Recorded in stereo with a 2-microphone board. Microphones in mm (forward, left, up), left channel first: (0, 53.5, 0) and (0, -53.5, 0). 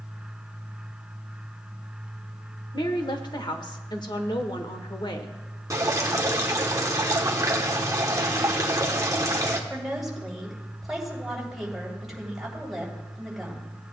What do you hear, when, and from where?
2.7 s a woman speaking: 45° left (ahead or behind), 1.1 m
5.7 s dripping: 30° right (ahead or behind), 1.1 m
9.7 s a woman speaking: 5° right (ahead or behind), 3 m